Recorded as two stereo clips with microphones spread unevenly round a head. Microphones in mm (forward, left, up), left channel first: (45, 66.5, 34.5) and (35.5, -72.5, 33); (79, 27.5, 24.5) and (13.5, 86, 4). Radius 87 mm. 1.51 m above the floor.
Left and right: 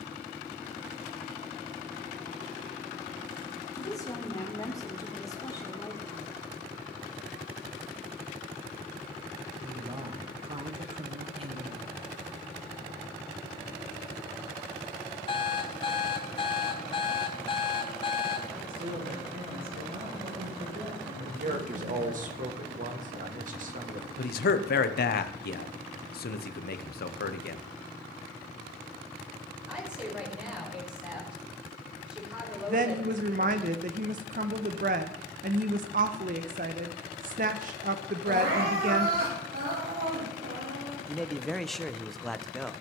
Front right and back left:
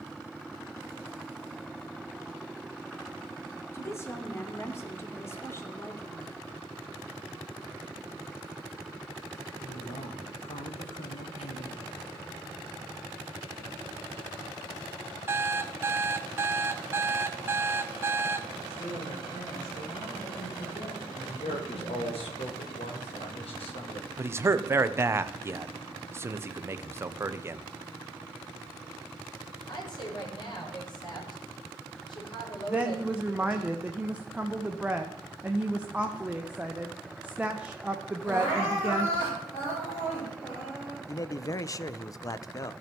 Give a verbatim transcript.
This young man lamps into a special light. But he's hurt very bad, yeah, as soon as he could make himself hurt again. I'd say right now, except Chicago. Then he was reminded that he must crumble the bread, and he was awfully excited, snatched up the bread and began... You may be very sure he was glad to go.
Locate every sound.
3.7 s a woman speaking: 20° left, 2.5 m
9.6 s a man speaking: 45° right, 1.5 m
15.3 s an alarm clock: 80° left, 0.8 m
18.7 s a woman speaking: 75° right, 6 m
21.2 s a man speaking: 65° right, 1.8 m
24.2 s a man speaking: 75° left, 0.9 m
29.7 s a woman speaking: 10° right, 5 m
32.7 s a woman speaking: 135° right, 0.9 m
38.2 s crying: 90° right, 6 m
41.1 s a man speaking: straight ahead, 0.6 m